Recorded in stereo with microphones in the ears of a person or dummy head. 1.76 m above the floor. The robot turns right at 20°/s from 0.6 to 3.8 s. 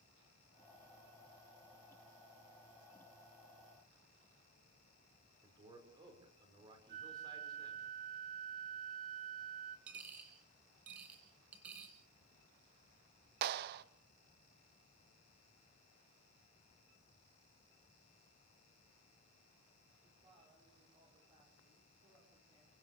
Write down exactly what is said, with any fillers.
The Dora Oak on the rocky hillside is natural.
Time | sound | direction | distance
5.4 | a man speaking | 30° right (ahead or behind) | 5 m
6.9 | a flute | 50° right (ahead or behind) | 1.2 m
9.9 | a dropped coin | 10° right (ahead or behind) | 1.7 m
13.4 | a clap | 55° right (ahead or behind) | 0.9 m
20.0 | a woman speaking | 30° right (ahead or behind) | 6 m